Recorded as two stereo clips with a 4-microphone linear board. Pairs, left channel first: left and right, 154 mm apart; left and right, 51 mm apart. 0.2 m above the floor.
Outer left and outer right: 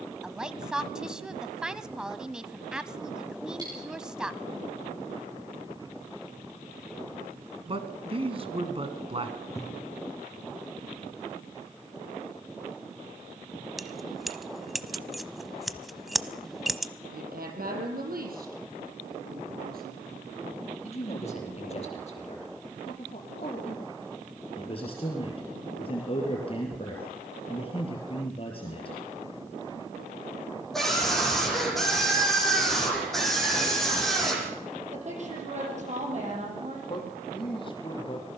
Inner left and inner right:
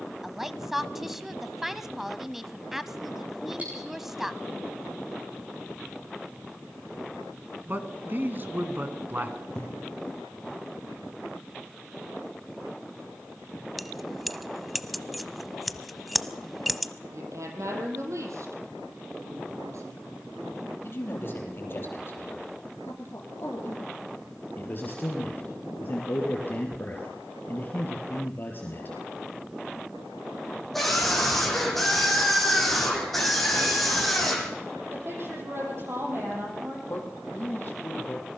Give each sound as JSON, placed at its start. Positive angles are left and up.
{"t": 0.2, "sound": "a woman speaking", "side_deg": -5, "distance_m": 1.0}
{"t": 3.6, "sound": "cutlery clinking", "side_deg": -25, "distance_m": 9.5}
{"t": 7.7, "sound": "a man speaking", "side_deg": -40, "distance_m": 2.0}
{"t": 9.6, "sound": "an explosion", "side_deg": 20, "distance_m": 5.0}
{"t": 13.8, "sound": "keys jangling", "side_deg": 0, "distance_m": 0.7}
{"t": 17.1, "sound": "a woman speaking", "side_deg": -75, "distance_m": 5.0}
{"t": 20.8, "sound": "a man speaking", "side_deg": 45, "distance_m": 6.0}
{"t": 22.9, "sound": "a woman speaking", "side_deg": 40, "distance_m": 3.0}
{"t": 24.6, "sound": "a man speaking", "side_deg": 40, "distance_m": 3.5}
{"t": 30.7, "sound": "a scream", "side_deg": 0, "distance_m": 9.5}
{"t": 34.9, "sound": "a woman speaking", "side_deg": -50, "distance_m": 8.5}
{"t": 36.9, "sound": "a man speaking", "side_deg": 35, "distance_m": 5.5}